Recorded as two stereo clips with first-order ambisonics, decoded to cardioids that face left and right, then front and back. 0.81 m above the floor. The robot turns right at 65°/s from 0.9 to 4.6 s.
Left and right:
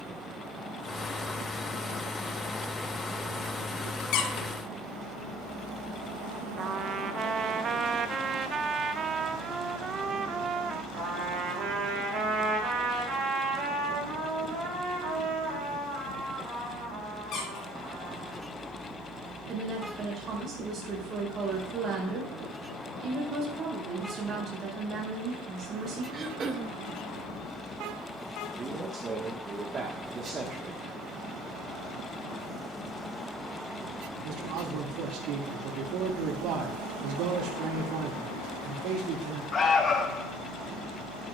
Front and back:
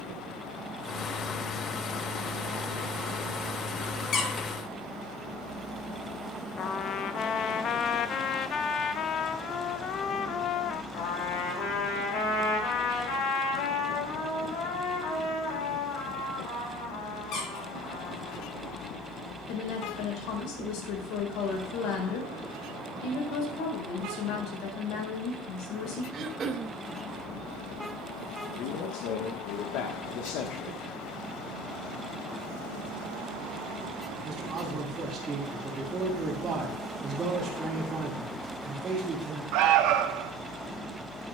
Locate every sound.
4.1 s a squeak: 60° left, 1.7 m; by 4.5 s 80° left, 1.7 m
6.6 s a trumpet: 40° right, 0.6 m
10.9 s a trumpet: 35° right, 6 m
17.3 s a squeak: 45° left, 4 m
19.5 s a woman speaking: 25° right, 4.5 m
26.1 s throat clearing: 145° right, 0.8 m
28.6 s a man speaking: 20° right, 1.3 m
34.2 s a man speaking: 110° right, 2 m
39.5 s an alarm: 160° left, 1.0 m